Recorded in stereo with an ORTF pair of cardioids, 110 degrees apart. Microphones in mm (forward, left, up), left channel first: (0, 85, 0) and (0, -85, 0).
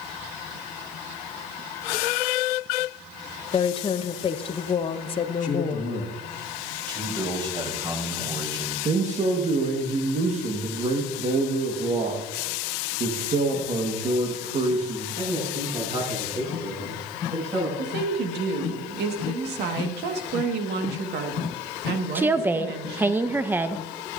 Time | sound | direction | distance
3.5 | a woman speaking | 30° left | 0.7 m
5.4 | a man speaking | 45° left | 1.8 m
6.9 | a man speaking | 25° right | 4 m
8.8 | a man speaking | 40° right | 1.5 m
15.2 | a man speaking | 35° right | 6 m
17.8 | a woman speaking | 70° right | 1.7 m
22.1 | a woman speaking | 10° right | 0.5 m